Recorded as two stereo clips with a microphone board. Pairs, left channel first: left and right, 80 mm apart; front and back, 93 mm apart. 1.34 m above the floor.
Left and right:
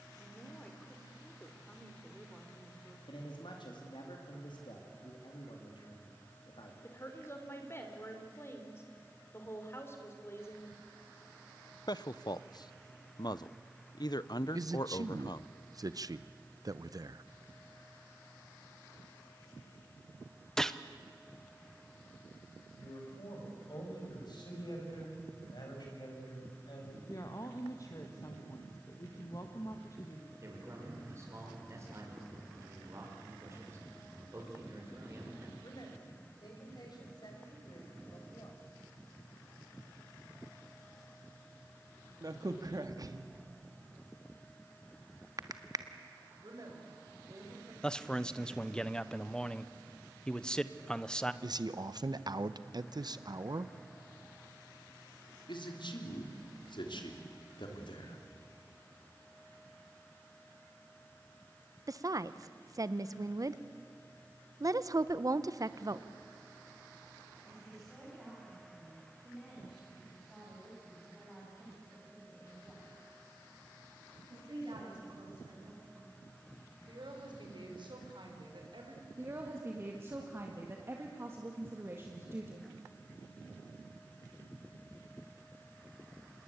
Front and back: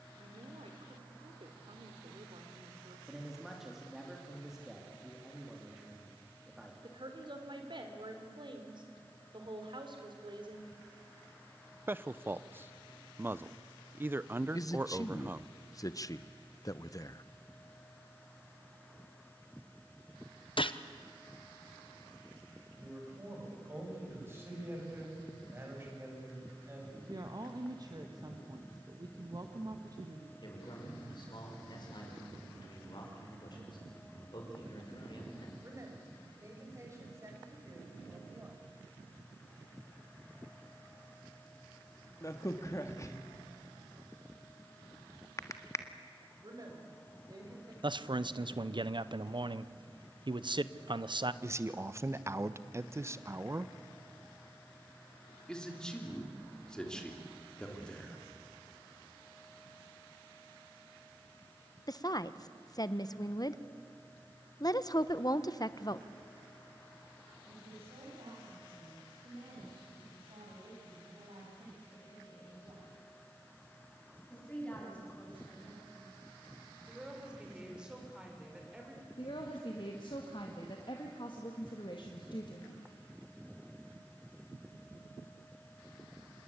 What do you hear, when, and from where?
0.2 s a woman speaking: 165° left, 3.5 m
3.1 s a man speaking: 95° left, 3 m
6.8 s a woman speaking: 145° left, 3.5 m
11.9 s a man speaking: 115° left, 0.7 m
14.5 s a man speaking: 50° right, 0.6 m
20.6 s a gunshot: 5° left, 0.8 m
22.8 s a man speaking: 115° left, 7 m
27.1 s a woman speaking: 135° left, 1.4 m
30.4 s a man speaking: 35° right, 6 m
35.6 s a woman speaking: 120° left, 5.5 m
42.2 s a crack: 55° right, 1.4 m
46.4 s a woman speaking: 135° right, 5.5 m
47.8 s a man speaking: 170° left, 0.9 m
51.4 s a man speaking: 120° right, 0.9 m
55.5 s a man speaking: 80° left, 3 m
61.9 s a woman speaking: 45° right, 0.9 m
67.5 s a woman speaking: straight behind, 7 m
74.3 s a woman speaking: 75° right, 9 m
76.9 s a woman speaking: 100° right, 5 m
79.2 s a woman speaking: 30° right, 2.0 m